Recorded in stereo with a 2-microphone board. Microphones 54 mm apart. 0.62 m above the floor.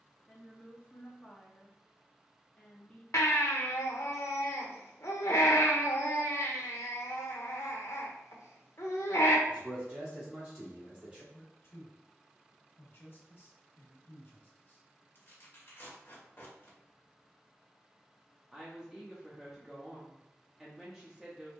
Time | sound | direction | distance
0.3 | a woman speaking | 20° left (ahead or behind) | 1.0 m
3.1 | a baby crying | 75° left (ahead or behind) | 0.8 m
9.5 | a man speaking | 25° right (ahead or behind) | 1.7 m
11.3 | a man speaking | 50° left (ahead or behind) | 1.6 m
15.2 | tearing paper | 45° left (ahead or behind) | 1.8 m
18.5 | a woman speaking | 5° right (ahead or behind) | 0.9 m